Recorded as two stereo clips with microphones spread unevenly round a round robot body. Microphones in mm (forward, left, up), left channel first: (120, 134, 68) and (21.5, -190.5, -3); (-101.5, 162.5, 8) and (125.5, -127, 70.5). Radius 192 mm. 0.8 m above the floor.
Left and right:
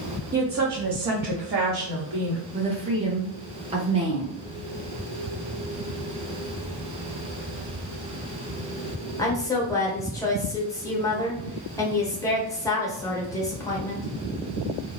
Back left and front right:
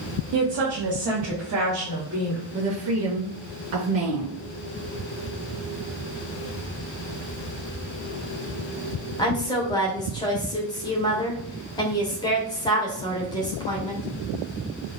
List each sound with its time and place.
0.3 s a woman speaking: 55° right, 0.7 m; by 2.4 s 115° right, 1.4 m
2.5 s a woman speaking: 85° right, 1.0 m
9.2 s a woman speaking: 170° left, 0.8 m